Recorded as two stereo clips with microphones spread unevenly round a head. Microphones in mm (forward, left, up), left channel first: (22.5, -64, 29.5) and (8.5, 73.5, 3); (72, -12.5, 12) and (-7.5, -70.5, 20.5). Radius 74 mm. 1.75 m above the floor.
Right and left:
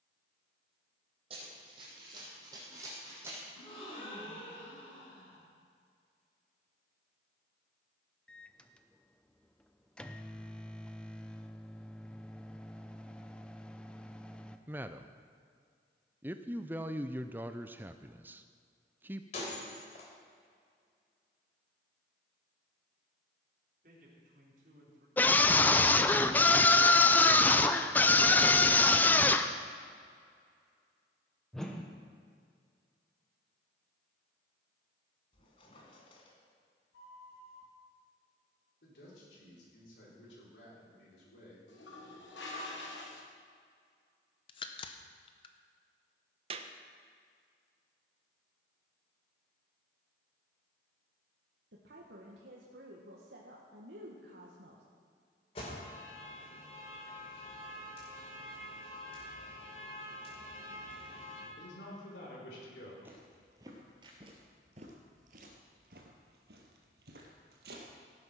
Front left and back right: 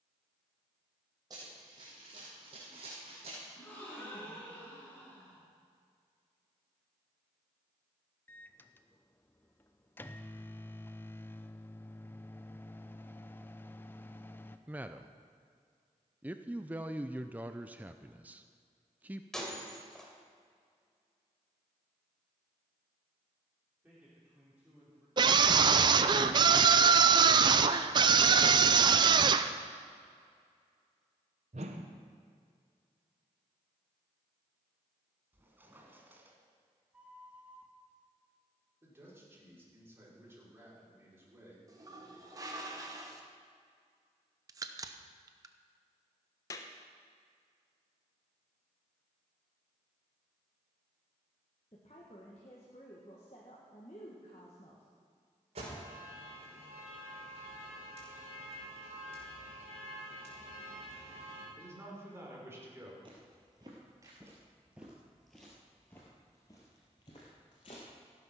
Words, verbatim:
Madam, if you value your daughter's happiness, keep the Dutch cheese inside which a rat had made his way. The Piper and his brood will set up a new cosmos. It is not for that I wish to go.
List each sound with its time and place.
1.3 s running footsteps: 155° left, 4.5 m; by 3.4 s 175° left, 5 m
3.5 s a gasp: 35° right, 6.5 m
8.3 s a microwave: 25° right, 0.6 m
14.7 s a man speaking: straight behind, 0.5 m
19.3 s breaking glass: 50° right, 3.5 m
23.8 s a man speaking: 135° left, 4 m
25.2 s a scream: 150° right, 0.6 m
31.5 s a whoosh: 165° right, 1.1 m
35.3 s a squeak: 90° right, 2 m
36.9 s a flute: 70° right, 2.5 m
38.8 s a man speaking: 80° right, 7 m
41.7 s a toilet flushing: 90° right, 2 m
44.5 s a crack: 115° right, 0.8 m
46.5 s a clap: 70° left, 0.8 m
51.7 s a woman speaking: 90° left, 1.7 m
55.5 s an alarm: 135° right, 5.5 m
61.5 s a man speaking: 80° right, 5 m
63.0 s footsteps: straight behind, 3 m; by 67.8 s 90° left, 3.5 m